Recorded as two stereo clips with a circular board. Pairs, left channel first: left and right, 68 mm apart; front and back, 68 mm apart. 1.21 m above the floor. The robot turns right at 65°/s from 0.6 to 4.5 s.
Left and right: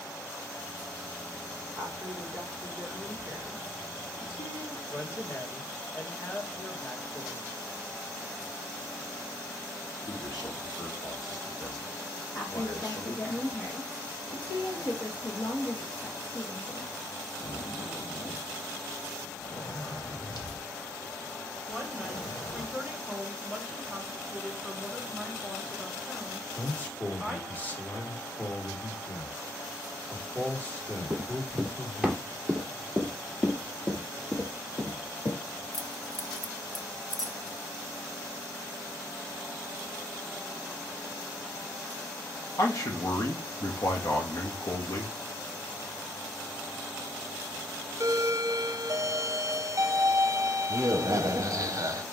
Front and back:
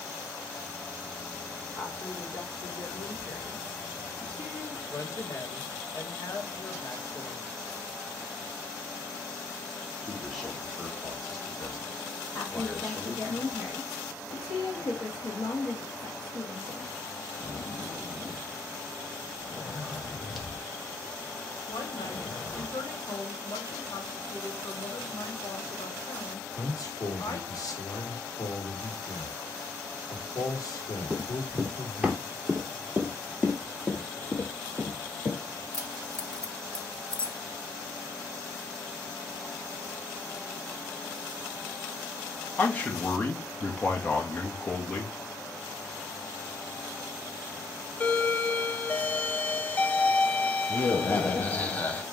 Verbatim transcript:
After you deduct your insurance, continue once again and have your vaccine. After you deduct your insurance, continue to receive non-visit insurance. One night, returning home, must be constituted for mother's mind loss without sound. Transforming the slight fall of the death, a false step open for him. I should worry, replied Ogden coldly. You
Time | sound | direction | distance
1.8 | a woman speaking | 100° right | 4 m
4.9 | a woman speaking | 35° left | 1.4 m
10.0 | a man speaking | 85° left | 2.0 m
12.3 | a woman speaking | 55° left | 1.4 m
17.4 | a zipper | 90° left | 1.2 m
21.7 | a woman speaking | 10° left | 1.8 m
26.6 | a man speaking | 25° left | 1.7 m
31.1 | running footsteps | 115° right | 1.3 m
35.7 | keys jangling | 75° right | 0.6 m
42.6 | a man speaking | 65° left | 1.2 m
48.0 | a doorbell | 65° right | 0.7 m